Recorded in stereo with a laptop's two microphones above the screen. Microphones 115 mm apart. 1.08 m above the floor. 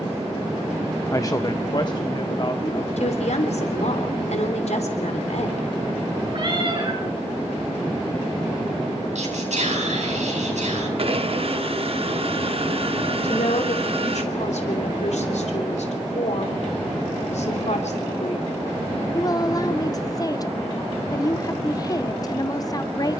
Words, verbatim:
I shall then question you about it. She was the youngest of all, and only just been out of bed. It's time to know that each husband of your sister is to form suffice the point. You will allow me to say, John, that you have behaved in a most outrageous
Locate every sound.
1.1 s a man speaking: 25° left (ahead or behind), 0.7 m; by 2.9 s 45° left (ahead or behind), 2.5 m
3.0 s a woman speaking: 75° left (ahead or behind), 3.5 m
6.3 s a cat meowing: 45° right (ahead or behind), 6.5 m
9.2 s whispering: 80° right, 6.5 m
11.0 s a blender: 55° right (ahead or behind), 0.9 m
13.2 s a woman speaking: 80° left, 3 m
19.1 s a woman speaking: 35° left (ahead or behind), 0.7 m